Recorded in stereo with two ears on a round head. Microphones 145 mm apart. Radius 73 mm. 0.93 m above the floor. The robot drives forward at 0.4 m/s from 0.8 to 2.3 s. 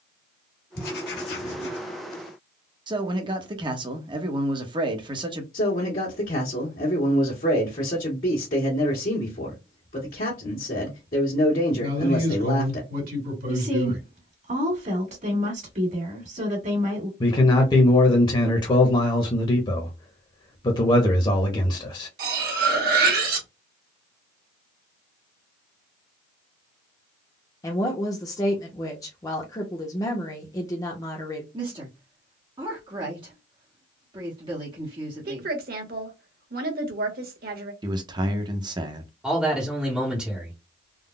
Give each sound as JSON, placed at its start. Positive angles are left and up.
{"t": 0.8, "sound": "writing", "side_deg": 65, "distance_m": 1.4}
{"t": 2.9, "sound": "a man speaking", "side_deg": -30, "distance_m": 0.8}
{"t": 5.5, "sound": "a man speaking", "side_deg": 55, "distance_m": 1.5}
{"t": 11.8, "sound": "a man speaking", "side_deg": -60, "distance_m": 1.9}
{"t": 13.5, "sound": "a woman speaking", "side_deg": -55, "distance_m": 1.8}
{"t": 17.2, "sound": "a man speaking", "side_deg": 30, "distance_m": 0.7}
{"t": 22.2, "sound": "cutlery clinking", "side_deg": -65, "distance_m": 1.1}
{"t": 27.6, "sound": "a woman speaking", "side_deg": 20, "distance_m": 0.7}
{"t": 31.5, "sound": "a woman speaking", "side_deg": -30, "distance_m": 1.1}
{"t": 35.3, "sound": "a woman speaking", "side_deg": -65, "distance_m": 1.1}
{"t": 37.8, "sound": "a man speaking", "side_deg": -25, "distance_m": 0.6}
{"t": 39.2, "sound": "a man speaking", "side_deg": -5, "distance_m": 1.2}